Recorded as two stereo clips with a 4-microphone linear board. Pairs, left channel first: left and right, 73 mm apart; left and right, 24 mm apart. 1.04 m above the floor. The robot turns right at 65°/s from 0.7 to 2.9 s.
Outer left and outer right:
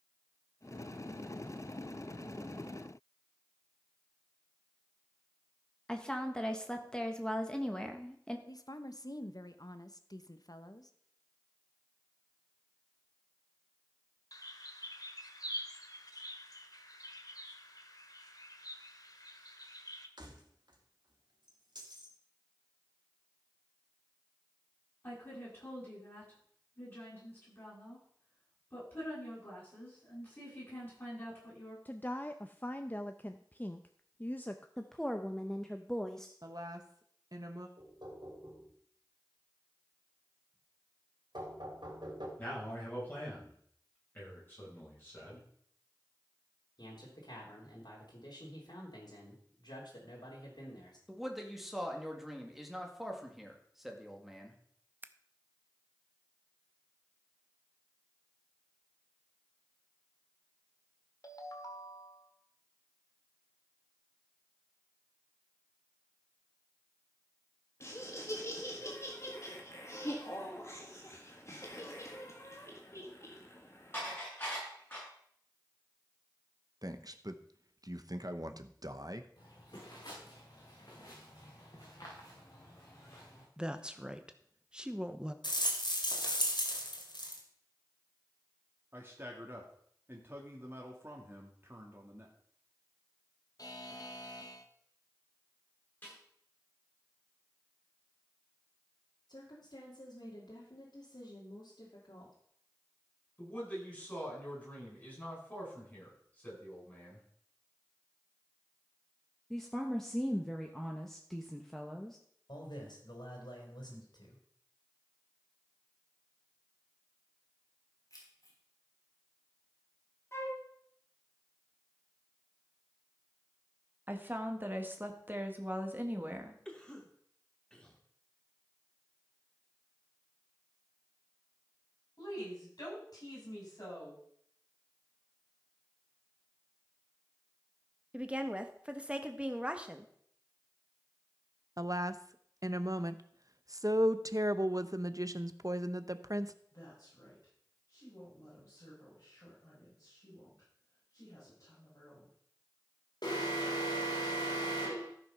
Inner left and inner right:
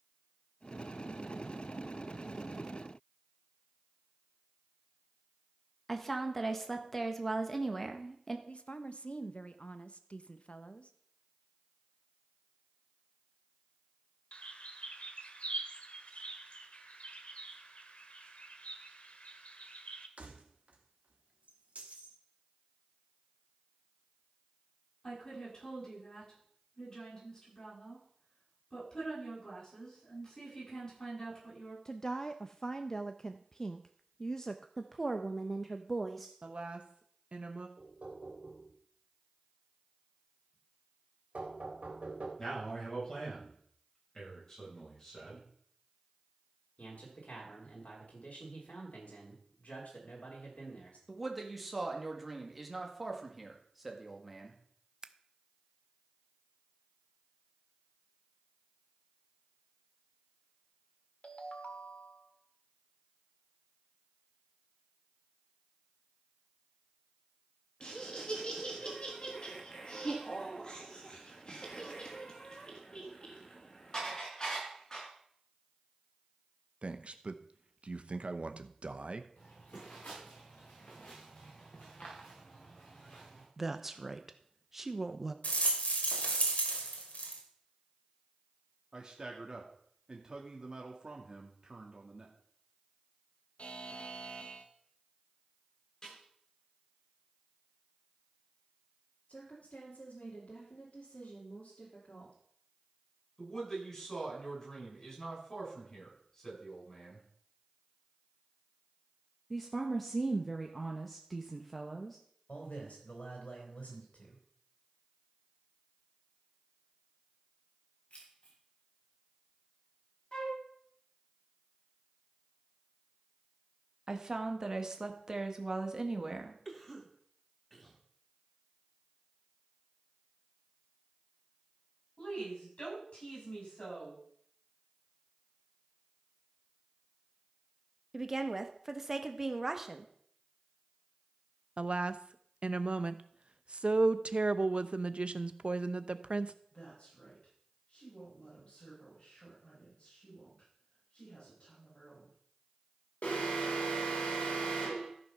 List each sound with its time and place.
5.9 s a woman speaking: 10° left (ahead or behind), 1.4 m
8.5 s a woman speaking: 60° left (ahead or behind), 0.9 m
14.3 s a bird: 55° left (ahead or behind), 1.2 m
20.2 s keys jangling: 80° right, 1.8 m
25.0 s a woman speaking: 30° left (ahead or behind), 9 m
31.9 s a woman speaking: 25° left (ahead or behind), 0.6 m
34.8 s a woman speaking: 5° left (ahead or behind), 0.7 m
36.4 s a woman speaking: 60° right (ahead or behind), 1.1 m
37.8 s knocking: 90° right, 3 m
42.4 s a man speaking: 30° left (ahead or behind), 6 m
46.8 s a man speaking: 70° left (ahead or behind), 3.5 m
51.1 s a man speaking: centre (ahead or behind), 2 m
55.0 s scissors: 30° right (ahead or behind), 0.5 m
61.2 s a ringtone: 55° left (ahead or behind), 1.6 m
67.8 s laughter: 40° left (ahead or behind), 1.7 m
73.9 s dishes clattering: 30° left (ahead or behind), 8 m
76.8 s a man speaking: 55° right (ahead or behind), 0.9 m
79.4 s footsteps: 65° left (ahead or behind), 5.5 m; by 83.5 s 40° left (ahead or behind), 4.5 m
83.6 s a woman speaking: 10° right (ahead or behind), 0.9 m
85.4 s a rattle: 80° left, 2 m
88.9 s a man speaking: 30° right (ahead or behind), 2 m
93.6 s a buzzer: 55° left (ahead or behind), 1.1 m
96.0 s a snare drum: 30° left (ahead or behind), 9 m
99.3 s a woman speaking: 75° left (ahead or behind), 2.5 m
103.4 s a man speaking: 25° left (ahead or behind), 7.5 m
109.5 s a woman speaking: 5° left (ahead or behind), 1.1 m
112.5 s a man speaking: 75° left (ahead or behind), 4 m
118.1 s keys jangling: 50° left (ahead or behind), 4 m
120.3 s a flute: 35° left (ahead or behind), 2 m
124.1 s a woman speaking: 25° right (ahead or behind), 1.6 m
126.7 s a cough: 10° left (ahead or behind), 2.5 m
132.2 s a woman speaking: 60° left (ahead or behind), 8.5 m
138.1 s a woman speaking: 15° right (ahead or behind), 1.2 m
141.8 s a woman speaking: 50° right (ahead or behind), 0.7 m
146.7 s a woman speaking: 45° left (ahead or behind), 5.5 m
153.2 s an alarm: 70° left (ahead or behind), 4 m